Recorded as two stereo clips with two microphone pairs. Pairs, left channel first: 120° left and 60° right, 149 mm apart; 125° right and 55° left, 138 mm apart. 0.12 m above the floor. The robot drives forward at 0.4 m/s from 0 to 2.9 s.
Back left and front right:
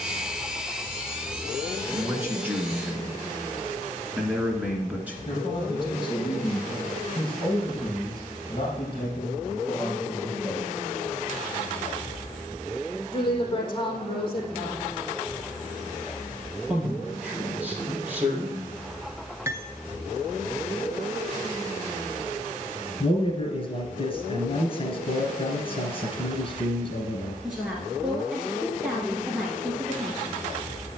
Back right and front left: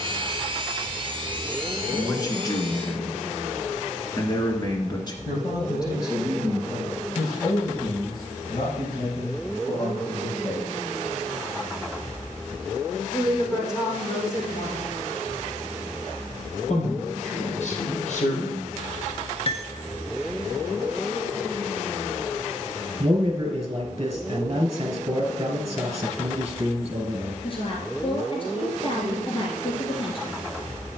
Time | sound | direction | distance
1.9 | a man speaking | 110° right | 1.6 m
5.2 | a man speaking | 175° left | 4.5 m
7.2 | a man speaking | straight behind | 4.5 m
13.1 | a woman speaking | 175° left | 4 m
16.7 | a man speaking | 140° right | 3.5 m
19.5 | cutlery clinking | 130° right | 0.9 m
23.0 | a man speaking | 100° left | 1.7 m
27.4 | a woman speaking | 150° right | 1.7 m